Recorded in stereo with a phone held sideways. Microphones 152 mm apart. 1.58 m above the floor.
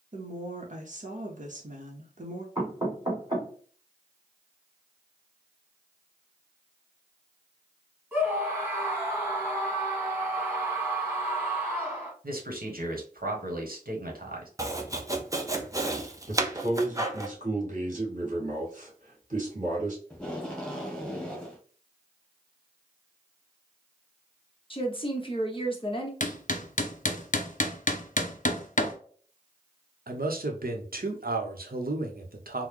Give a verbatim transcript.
The more I saw of this man, the more this procedure is properly stigmatized. I suppose my school days at Rivermouth, this modest... She had seen fewer years than any... I must have been two hours hallooing at the top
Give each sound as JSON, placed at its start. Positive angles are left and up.
{"t": 0.1, "sound": "a woman speaking", "side_deg": -60, "distance_m": 0.9}
{"t": 2.5, "sound": "knocking", "side_deg": -35, "distance_m": 2.0}
{"t": 8.1, "sound": "a scream", "side_deg": -15, "distance_m": 1.6}
{"t": 12.2, "sound": "a man speaking", "side_deg": -85, "distance_m": 1.2}
{"t": 14.6, "sound": "chopping", "side_deg": -20, "distance_m": 0.6}
{"t": 16.3, "sound": "a man speaking", "side_deg": -60, "distance_m": 1.9}
{"t": 20.1, "sound": "tape being pulled", "side_deg": 5, "distance_m": 1.0}
{"t": 24.7, "sound": "a woman speaking", "side_deg": 35, "distance_m": 0.9}
{"t": 26.2, "sound": "hammering", "side_deg": 60, "distance_m": 0.6}
{"t": 30.1, "sound": "a man speaking", "side_deg": -90, "distance_m": 0.8}